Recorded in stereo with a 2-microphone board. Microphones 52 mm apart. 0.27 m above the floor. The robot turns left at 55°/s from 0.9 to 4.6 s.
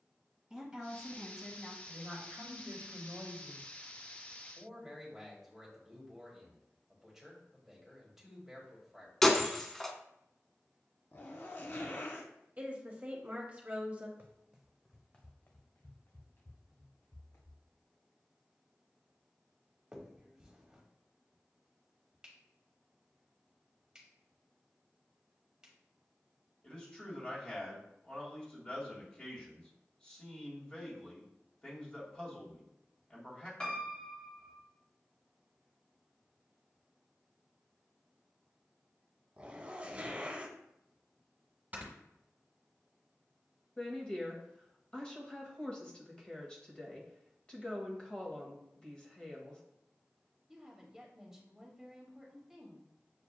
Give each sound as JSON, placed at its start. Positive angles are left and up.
{"t": 0.5, "sound": "a woman speaking", "azimuth_deg": -155, "distance_m": 1.4}
{"t": 1.9, "sound": "a woman speaking", "azimuth_deg": -30, "distance_m": 1.5}
{"t": 4.6, "sound": "a man speaking", "side_deg": -5, "distance_m": 1.3}
{"t": 9.2, "sound": "breaking glass", "side_deg": 5, "distance_m": 0.6}
{"t": 11.1, "sound": "a zipper", "side_deg": 45, "distance_m": 0.7}
{"t": 12.6, "sound": "a woman speaking", "side_deg": -30, "distance_m": 1.0}
{"t": 14.2, "sound": "running footsteps", "side_deg": -40, "distance_m": 0.8}
{"t": 19.9, "sound": "a finger snap", "side_deg": -15, "distance_m": 0.9}
{"t": 26.6, "sound": "a man speaking", "side_deg": 20, "distance_m": 1.7}
{"t": 33.6, "sound": "a piano", "side_deg": 20, "distance_m": 1.1}
{"t": 39.4, "sound": "a zipper", "side_deg": -25, "distance_m": 0.6}
{"t": 41.7, "sound": "snoring", "side_deg": -35, "distance_m": 1.6}
{"t": 43.8, "sound": "a woman speaking", "side_deg": 15, "distance_m": 1.1}
{"t": 50.5, "sound": "a woman speaking", "side_deg": -10, "distance_m": 0.9}